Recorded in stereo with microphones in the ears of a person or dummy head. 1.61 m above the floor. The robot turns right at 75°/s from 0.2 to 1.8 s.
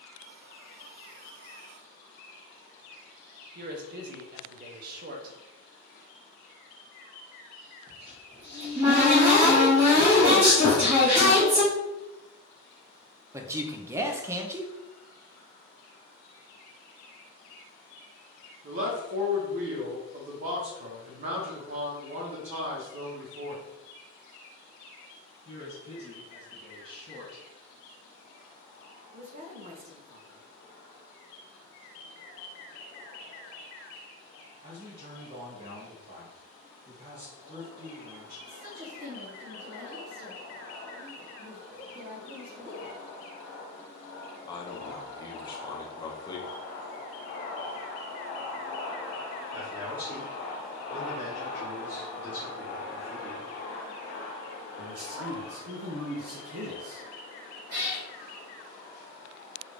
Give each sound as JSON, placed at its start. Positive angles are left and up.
{"t": 3.5, "sound": "a man speaking", "side_deg": -55, "distance_m": 0.7}
{"t": 7.9, "sound": "a cupboard door", "side_deg": -40, "distance_m": 1.7}
{"t": 10.6, "sound": "a gunshot", "side_deg": 25, "distance_m": 0.9}
{"t": 13.3, "sound": "a man speaking", "side_deg": -15, "distance_m": 0.5}
{"t": 18.6, "sound": "a man speaking", "side_deg": -45, "distance_m": 1.1}
{"t": 25.4, "sound": "a man speaking", "side_deg": -40, "distance_m": 1.8}
{"t": 29.1, "sound": "a woman speaking", "side_deg": -40, "distance_m": 0.7}
{"t": 34.6, "sound": "a man speaking", "side_deg": -40, "distance_m": 1.7}
{"t": 38.5, "sound": "a woman speaking", "side_deg": -60, "distance_m": 1.3}
{"t": 44.5, "sound": "a man speaking", "side_deg": 25, "distance_m": 0.7}
{"t": 49.5, "sound": "a man speaking", "side_deg": -40, "distance_m": 1.3}
{"t": 54.8, "sound": "a man speaking", "side_deg": -60, "distance_m": 0.6}
{"t": 57.7, "sound": "a cat meowing", "side_deg": -50, "distance_m": 1.3}